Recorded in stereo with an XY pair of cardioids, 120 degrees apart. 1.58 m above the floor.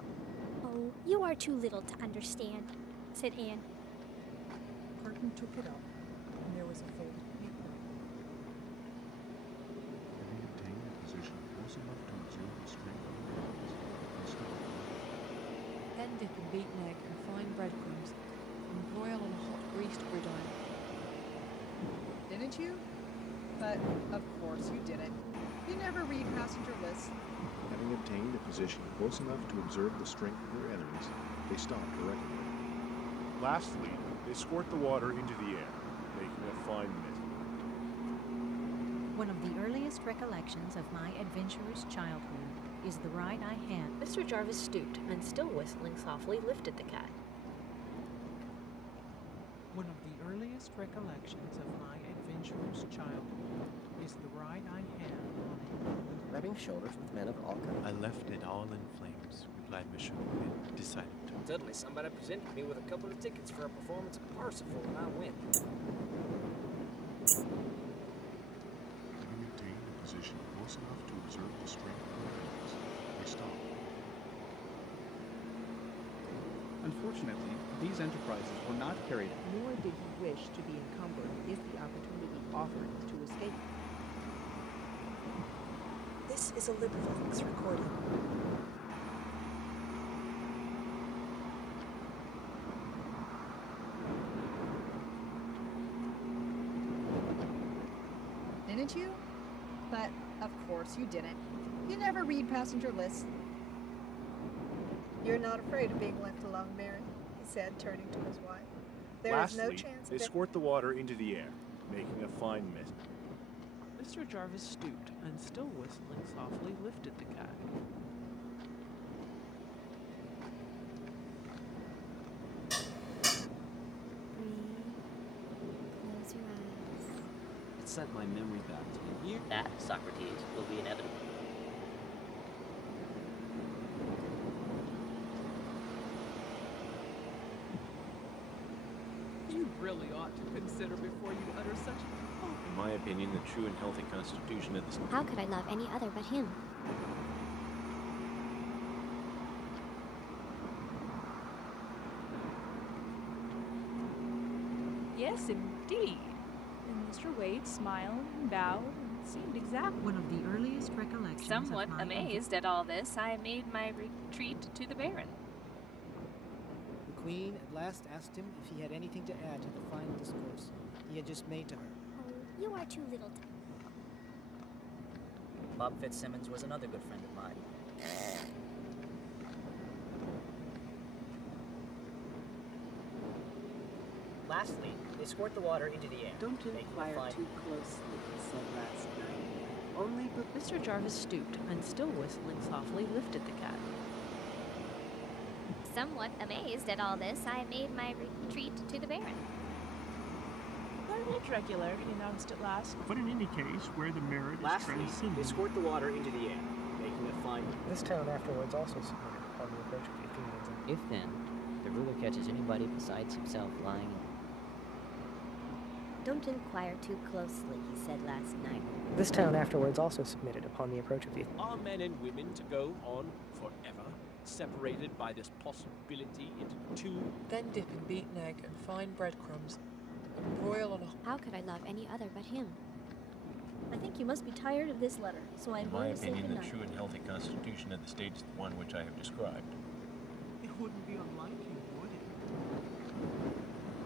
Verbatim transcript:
Oh, you are too little to understand, said Anne. Parton took it up, and there was a folded paper. Having obtained a position close enough to exert the strength of the hands, and stopped. Then dip in beaten egg and fine breadcrumbs, and broil on a hot greased gridiron. Didn't you? But, of course you didn't. You never read passenger lists. Having obtained a position close enough to observe the strength of their enemies, they stopped to reckon. Lastly, they squirt the water into the air, making a fine mist. One of the earliest recollections of my adventurous childhood is the ride I had. Mister Jarvis stooped and, still whistling softly, lifted the cat. One of the earliest recollections of my adventurous childhood is the ride I had on a... Rubbing shoulders with men of all kinds. I left it all in flames, replied Monsieur Lupin, decided. Suddenly somebody presented me with a couple of tickets for a performance of Parsifal, and I went. Having obtained a position close enough to observe the strength of their enemies, they stopped. Unfortunately, these enterprises were not carried out. Nor did he wish to be encumbered if the opportunity offered to escape. This is a LibriVox recording. Didn't you? But, of course you didn't. You never read passenger lists. You're not afraid of being left alone, Baron, he said, turning to his wife. There Lastly, is no chance they squirt the water into the air, making a fine mist. Mister Jarvis stooped and, still whistling softly, lifted the cat. Breathe. Close your eyes. It sent my memory back to the year. That, Socrates, will be inevitable. You really ought to consider before you utter such... Oh. In my opinion, the true and healthy constitution of this... How could I love any other but him? Yes, indeed. And Mister Wade smiled and bowed and seemed exactly... One of the earliest recollections. Somewhat amazed at all this, I made my retreat to the Baron. The Queen at last asked him if he had anything to add to the fine discourse he had just made to her. Oh, you are too little to... Bob Fitzsimmons was another good friend of mine. Lastly, they squirt the water into the air. Don't inquire too closely, he said last night. Only but Mister Jarvis stooped and, still whistling softly, lifted the cat. Somewhat amazed at all this, I made my retreat to the Baron. Quite regular, he announced at last. But in any case, where the merit Lastly, is transcended... they squirt the water into the air, making it fine. This town afterwards also submitted upon the approach of the Athenians. If then, the ruler catches anybody besides himself lying in... Don't inquire too closely, he said last night. This town afterwards also submitted upon the approach of the... Are men and women to go on forever, separated by this possibility into two? Then dip in beaten egg and fine breadcrumbs, and broil on a... How could I love any other but him? I think you must be tired of this letter, so I'm going to say goodnight. In my opinion, the true and healthy constitution of the state is the one which I have described. It wouldn't be unlike him, would it?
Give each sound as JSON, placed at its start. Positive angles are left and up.
{"t": 0.6, "sound": "a woman speaking", "azimuth_deg": -65}
{"t": 5.0, "sound": "a woman speaking", "azimuth_deg": -70}
{"t": 10.2, "sound": "a man speaking", "azimuth_deg": -35}
{"t": 16.0, "sound": "a woman speaking", "azimuth_deg": -55}
{"t": 22.3, "sound": "a woman speaking", "azimuth_deg": 40}
{"t": 27.7, "sound": "a man speaking", "azimuth_deg": 70}
{"t": 33.4, "sound": "a man speaking", "azimuth_deg": -40}
{"t": 39.1, "sound": "a woman speaking", "azimuth_deg": -55}
{"t": 44.0, "sound": "a woman speaking", "azimuth_deg": -65}
{"t": 49.7, "sound": "a woman speaking", "azimuth_deg": 45}
{"t": 56.3, "sound": "a man speaking", "azimuth_deg": 40}
{"t": 57.8, "sound": "a man speaking", "azimuth_deg": 65}
{"t": 61.5, "sound": "a man speaking", "azimuth_deg": -15}
{"t": 65.5, "sound": "hammering", "azimuth_deg": -70}
{"t": 69.2, "sound": "a man speaking", "azimuth_deg": -55}
{"t": 76.8, "sound": "a man speaking", "azimuth_deg": 25}
{"t": 79.4, "sound": "a woman speaking", "azimuth_deg": -55}
{"t": 86.3, "sound": "a woman speaking", "azimuth_deg": -70}
{"t": 98.7, "sound": "a woman speaking", "azimuth_deg": -50}
{"t": 105.2, "sound": "a woman speaking", "azimuth_deg": -50}
{"t": 109.3, "sound": "a man speaking", "azimuth_deg": -65}
{"t": 114.0, "sound": "a woman speaking", "azimuth_deg": 40}
{"t": 122.7, "sound": "dishes clattering", "azimuth_deg": 5}
{"t": 124.3, "sound": "a woman speaking", "azimuth_deg": -45}
{"t": 127.8, "sound": "a man speaking", "azimuth_deg": 40}
{"t": 129.5, "sound": "a man speaking", "azimuth_deg": 15}
{"t": 139.5, "sound": "a woman speaking", "azimuth_deg": 35}
{"t": 142.7, "sound": "a man speaking", "azimuth_deg": -30}
{"t": 145.1, "sound": "a woman speaking", "azimuth_deg": 20}
{"t": 155.2, "sound": "a woman speaking", "azimuth_deg": 70}
{"t": 160.0, "sound": "a woman speaking", "azimuth_deg": -60}
{"t": 161.4, "sound": "a woman speaking", "azimuth_deg": -25}
{"t": 167.1, "sound": "a man speaking", "azimuth_deg": 5}
{"t": 172.2, "sound": "a woman speaking", "azimuth_deg": 50}
{"t": 175.8, "sound": "a man speaking", "azimuth_deg": -30}
{"t": 178.0, "sound": "a squeak", "azimuth_deg": -60}
{"t": 184.5, "sound": "a man speaking", "azimuth_deg": -60}
{"t": 186.4, "sound": "a woman speaking", "azimuth_deg": -25}
{"t": 190.5, "sound": "a woman speaking", "azimuth_deg": 55}
{"t": 195.8, "sound": "a woman speaking", "azimuth_deg": -25}
{"t": 201.1, "sound": "a woman speaking", "azimuth_deg": -65}
{"t": 203.1, "sound": "a man speaking", "azimuth_deg": -45}
{"t": 204.6, "sound": "a man speaking", "azimuth_deg": -35}
{"t": 207.9, "sound": "a man speaking", "azimuth_deg": -15}
{"t": 210.9, "sound": "a man speaking", "azimuth_deg": -70}
{"t": 216.2, "sound": "a woman speaking", "azimuth_deg": -5}
{"t": 219.2, "sound": "a man speaking", "azimuth_deg": -5}
{"t": 221.6, "sound": "a man speaking", "azimuth_deg": 40}
{"t": 227.5, "sound": "a woman speaking", "azimuth_deg": -35}
{"t": 231.2, "sound": "a woman speaking", "azimuth_deg": -15}
{"t": 233.9, "sound": "a woman speaking", "azimuth_deg": -55}
{"t": 235.8, "sound": "a man speaking", "azimuth_deg": -30}
{"t": 240.6, "sound": "a woman speaking", "azimuth_deg": -45}